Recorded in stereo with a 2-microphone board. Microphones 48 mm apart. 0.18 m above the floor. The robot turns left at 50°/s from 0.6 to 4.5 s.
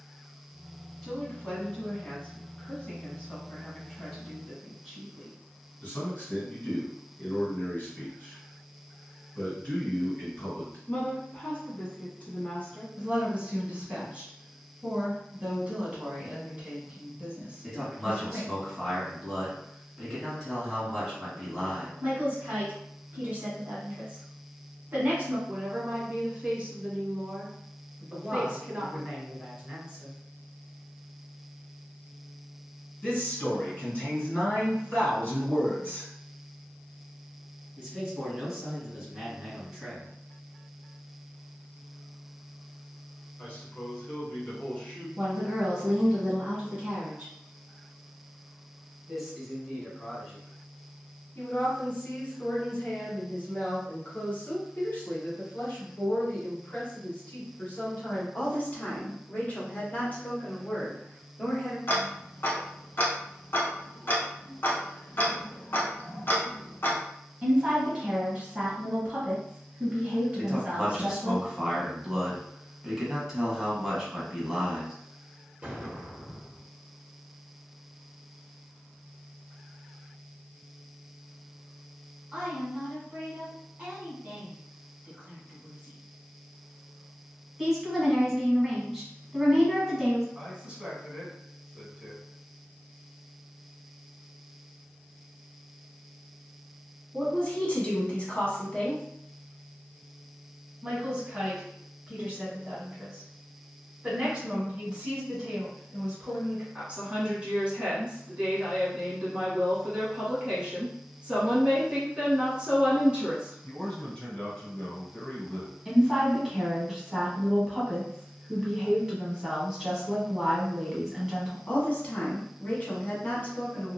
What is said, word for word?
Julian fled into a house, cursing himself for having tried to do the thing cheaply. To some extent, you do, in ordinary speech. But do you in public? Mother, pass the biscuit to the master. His letter was soon dispatched, for, though dilatory in undertaking business, They talked he much of sprang. smoke, fire, and blood, but he could not tell how much might be lie. Michael's kite, Peter said without interest. But next month, whatever might be the face of the new lord, the face cannot remain without an answer. This story contains nine thousand words. His face bore no signs of his mad night on trail. I suppose he'll be the whole shoot. One of the girls leaned a little out of the carriage. This is indeed a prodigy. He would often seize Thornton's hand in his mouth and close so fiercely that the flesh bore the impress of his teeth for some time. All this time, Rachel had not spoken a word, nor had her... Inside the carriage sat little puppets who behaved They themselves talked much of just smoke, like... fire, and blood, but he could not tell how much might be lies. I am not afraid of anything, declared the woodsy. These preliminaries being arranged, the remainder of the day was... I suspected it, said Tip. What was he to do with these costly things? Michael's kite, Peter said without interest. But next moment he had seized the tail and was pulling the... Perhaps a hundred years hence, the date I have named in my will for their publication, someone may think them not so uninteresting. The oarsman turned out to know very little. Inside the carriage sat little puppets who behaved themselves just like live ladies and gentlemen. All this time, Rachel had not spoken a word.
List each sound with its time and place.
1.0 s a woman speaking: 165° left, 1.3 m; by 5.3 s 10° right, 1.3 m
5.8 s a man speaking: 40° left (ahead or behind), 1.9 m
10.9 s a woman speaking: 30° left (ahead or behind), 1.2 m
13.0 s a woman speaking: 25° right (ahead or behind), 1.2 m
17.6 s a man speaking: 5° left (ahead or behind), 1.9 m
22.0 s a woman speaking: 35° right (ahead or behind), 1.5 m
25.5 s a woman speaking: 20° right (ahead or behind), 1.8 m
28.0 s a man speaking: 10° right (ahead or behind), 1.9 m
33.0 s a man speaking: 30° left (ahead or behind), 2.0 m
37.8 s a man speaking: 5° right (ahead or behind), 1.5 m
43.4 s a man speaking: 35° left (ahead or behind), 1.4 m
45.2 s a woman speaking: 25° right (ahead or behind), 1.3 m
49.1 s a man speaking: centre (ahead or behind), 1.2 m
51.4 s a woman speaking: 35° left (ahead or behind), 1.2 m
58.3 s a woman speaking: 30° left (ahead or behind), 1.6 m
61.9 s ticking: 50° left (ahead or behind), 0.8 m
67.4 s a woman speaking: 25° right (ahead or behind), 1.3 m
70.4 s a man speaking: 10° right (ahead or behind), 1.0 m
75.6 s an explosion: 20° right (ahead or behind), 1.3 m
82.3 s a woman speaking: 20° right (ahead or behind), 1.6 m
87.6 s a woman speaking: 5° right (ahead or behind), 1.1 m
90.3 s a man speaking: 25° right (ahead or behind), 1.2 m
97.1 s a woman speaking: 25° left (ahead or behind), 1.2 m
100.8 s a woman speaking: 20° right (ahead or behind), 1.2 m
106.8 s a woman speaking: 25° right (ahead or behind), 1.7 m
113.6 s a man speaking: 20° left (ahead or behind), 1.6 m
115.8 s a woman speaking: 5° right (ahead or behind), 1.1 m
121.7 s a woman speaking: 30° left (ahead or behind), 1.1 m